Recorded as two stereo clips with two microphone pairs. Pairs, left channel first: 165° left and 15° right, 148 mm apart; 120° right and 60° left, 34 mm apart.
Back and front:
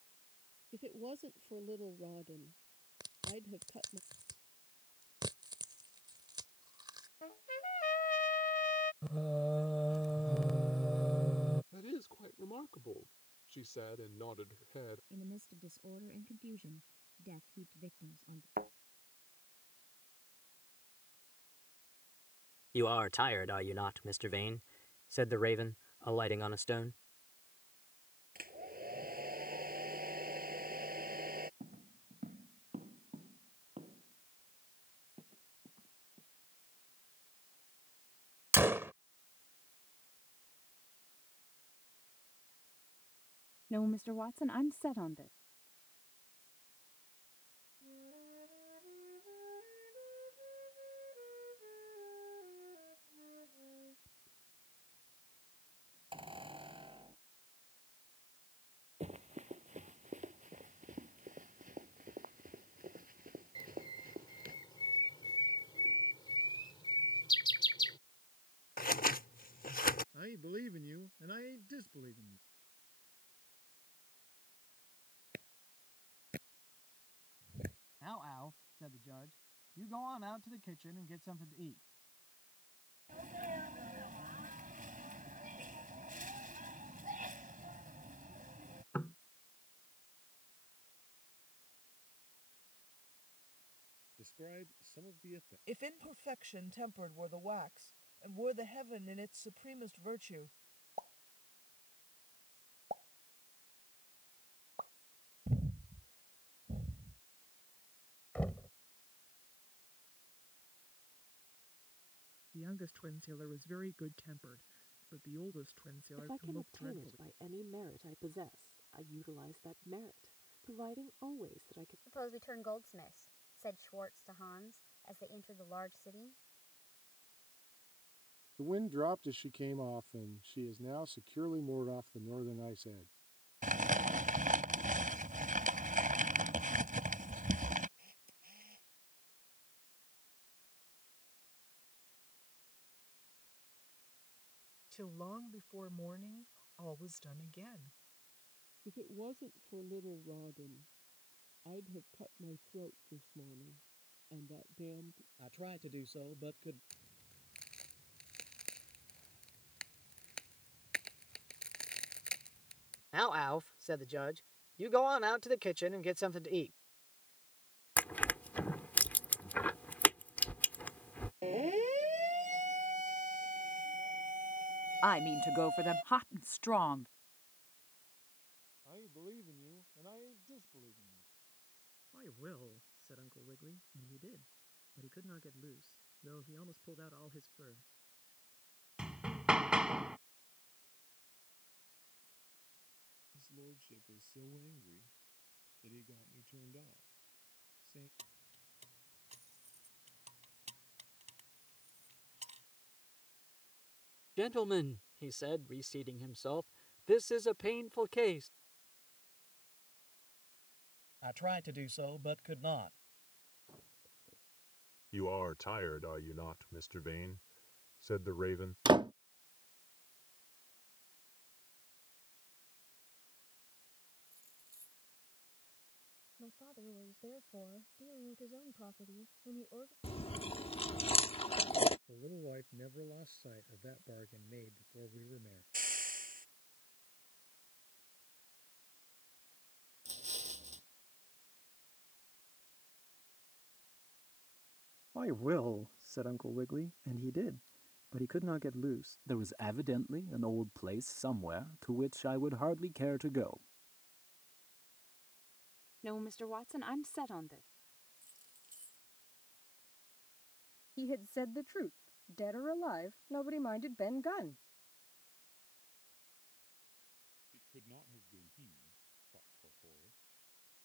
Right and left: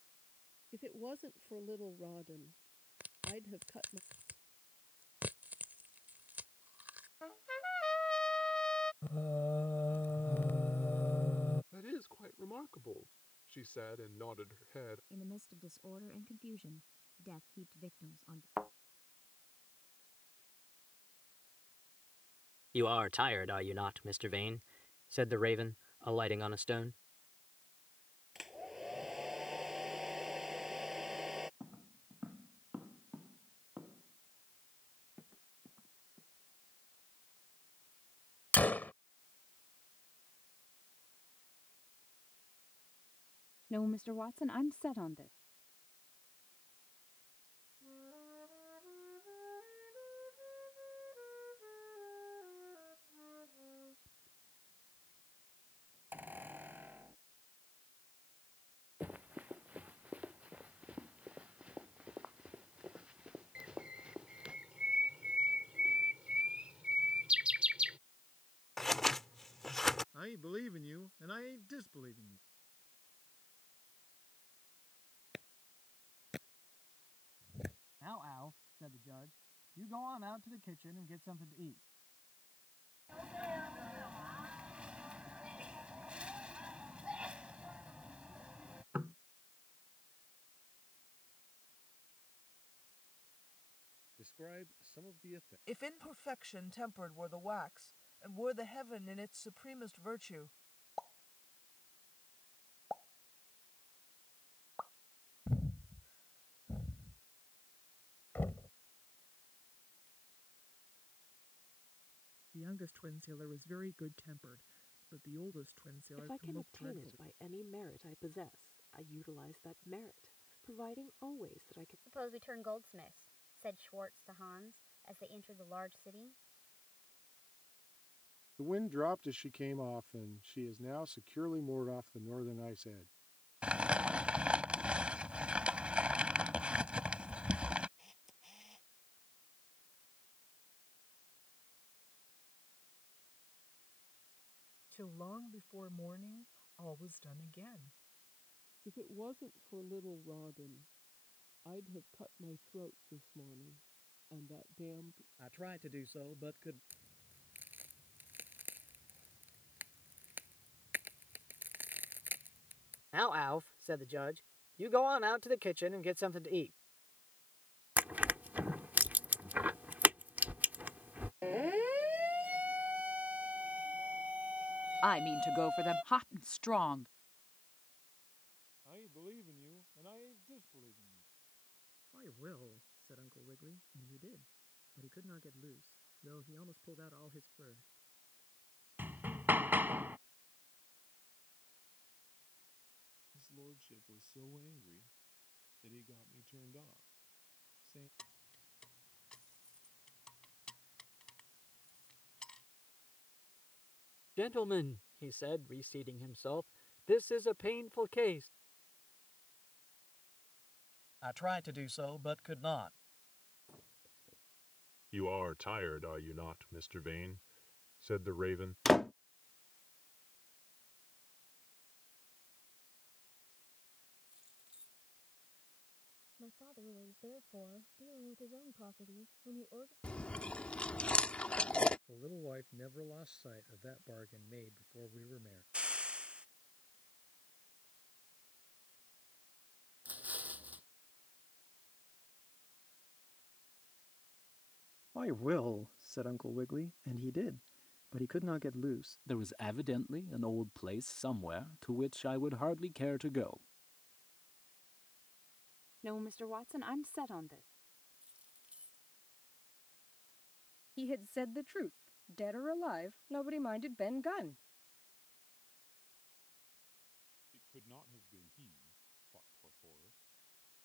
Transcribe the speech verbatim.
If it wasn't for little Rawdon, I'd have cut my... That is quite remarkable, she said and nodded her head. In the midst of disorder and confusion, death heaped victims on... You are tired, are you not, Mister Vane? Said the raven, alighting on a stone. No, Mister Watson, I'm set on this. I ain't believing you, and I ain't disbelieving you. Now, Al, said the judge, you go on out to the kitchen and get something to eat. Describe some of the effects. If imperfection tempered were the wax, and were the heaven in its supremest virtue, the youngest twin sailor was very good-tempered, but the oldest twin sailor can look dreadful. If I can obtain it by any merit I possess, I utilize that merit, providing always that I can... Suppose we turn goldsmiths, said Schwartz to Hans, as they entered the large city. The wind dropped as she came off, and she is now securely moored off the northern ice edge. Till long before morning, all was done again. If it wasn't for little Rawdon, I'd have cut my throat this morning, and that damned... I tried to do so, but could... Now, Alf, said the judge, you go on out to the kitchen and get something to eat. I mean to go for them hot and strong. I ain't believing you, and I ain't disbelieving you. I will, said Uncle Wiggily, and he did. But he could not get loose, though he almost pulled out all his fur. His lordship was so angry that he got me turned off. So... Gentlemen, he said, reseating himself, this is a painful case. I tried to do so, but could not. You are tired, are you not, Mister Vane? Said the raven. My father was, therefore, dealing with his own property when he ordered... The little wife never lost sight of that bargain made before we were married. I will, said Uncle Wiggily, and he did, but he could not get loose. There was evidently an old place somewhere to which I would hardly care to go. No, Mister Watson, I'm set on this. He had said the truth. Dead or alive, nobody minded Ben Gunn. It could not have been he, thought poor Horace.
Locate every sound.
0.7 s a woman speaking: 30° left
3.0 s chewing: 40° left
7.2 s a trumpet: 170° left
9.0 s singing: 110° right
11.7 s a man speaking: 155° right
15.1 s a woman speaking: 15° right
18.6 s a thud: 15° right
22.7 s a man speaking: 95° left
28.4 s a hair dryer: 20° right
31.6 s footsteps: 10° right; by 36.3 s 35° left
38.5 s a gunshot: 90° right
43.7 s a woman speaking: 125° right
47.8 s a flute: 10° left
54.1 s a squeak: 35° left
59.0 s running footsteps: 25° left; by 64.5 s straight ahead
63.5 s a bird: 110° left
68.8 s scissors: 155° left
70.1 s a man speaking: 20° right
75.3 s a clap: 20° right
78.0 s a man speaking: 70° left
83.1 s a sneeze: 5° left
88.9 s knocking: 85° left
94.2 s a man speaking: 10° left
95.7 s a woman speaking: 40° right
101.0 s a pop: 25° right
105.5 s breathing: 40° right
108.3 s knocking: 115° right
112.5 s a woman speaking: 65° left
116.2 s a woman speaking: 70° right
122.1 s a woman speaking: 95° left
128.6 s a man speaking: 15° left
133.6 s crumpling: 5° left
138.0 s a camera shutter: 20° right
144.9 s a woman speaking: 110° right
148.8 s a woman speaking: 25° left
155.4 s a man speaking: 30° left
156.9 s a crack: 80° left
163.1 s a man speaking: 65° left
168.0 s crushing: 85° left
171.4 s a siren: 25° left; by 176.0 s 5° left
175.0 s a woman speaking: 135° right
178.8 s a man speaking: 50° left
182.1 s a man speaking: 70° left
189.0 s hammering: 65° left
193.3 s a man speaking: straight ahead
198.2 s keys jangling: 55° right
204.4 s a man speaking: 110° right
211.2 s a man speaking: 25° right
213.7 s breathing: 50° left
215.1 s a man speaking: 100° left
218.8 s a door slam: 35° right
224.3 s keys jangling: 5° right
226.4 s a woman speaking: 80° left
230.0 s chewing: 160° right
232.1 s a man speaking: 5° right
235.7 s a hiss: 5° left
240.1 s an explosion: 20° left
245.2 s a man speaking: 20° left
249.3 s a man speaking: 65° right
256.0 s a woman speaking: 80° left
258.2 s keys jangling: 5° left
261.0 s a woman speaking: 140° left
267.5 s a man speaking: 25° right